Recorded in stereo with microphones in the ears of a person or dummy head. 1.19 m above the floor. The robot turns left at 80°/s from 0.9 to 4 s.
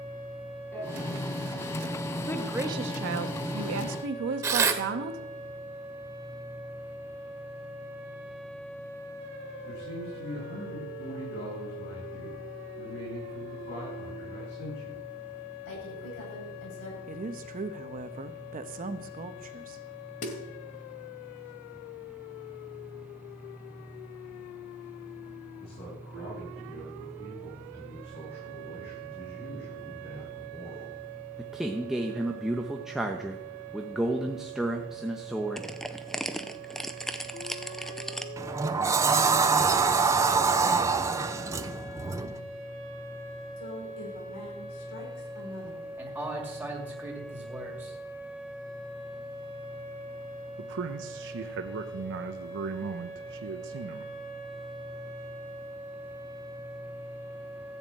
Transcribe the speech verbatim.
Good gracious, child. You asked me who is Black Donald? There seems to be one hundred forty dollars lying here, remaining from the five hundred I sent you. I did quick of them, and so... It is true, however, that some sculptures... It's not crowding together people in new social relations is usually bad moral. The king gave him a beautiful charger with golden stirrups and a sword. So if a man strikes another. An odd silence greeted these words. The prince she had recognized the very moment she had seen him.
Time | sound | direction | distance
0.7 | a drawer | 10° left (ahead or behind) | 6 m
2.2 | a woman speaking | 15° left | 1.4 m
4.4 | tearing paper | 15° right (ahead or behind) | 1.0 m
9.7 | a man speaking | 50° left (ahead or behind) | 8 m
15.7 | a woman speaking | 70° left (ahead or behind) | 9 m
17.1 | a woman speaking | 35° right (ahead or behind) | 1.0 m
20.2 | a snare drum | 45° left (ahead or behind) | 2 m
25.6 | a man speaking | 50° left (ahead or behind) | 7 m
31.4 | a man speaking | centre (ahead or behind) | 0.9 m
35.6 | crushing | centre (ahead or behind) | 0.6 m
38.4 | a sliding door | 15° right (ahead or behind) | 0.6 m
43.6 | a woman speaking | 75° left (ahead or behind) | 4.5 m
46.0 | a man speaking | 10° right (ahead or behind) | 2.5 m
50.6 | a man speaking | 60° right (ahead or behind) | 0.9 m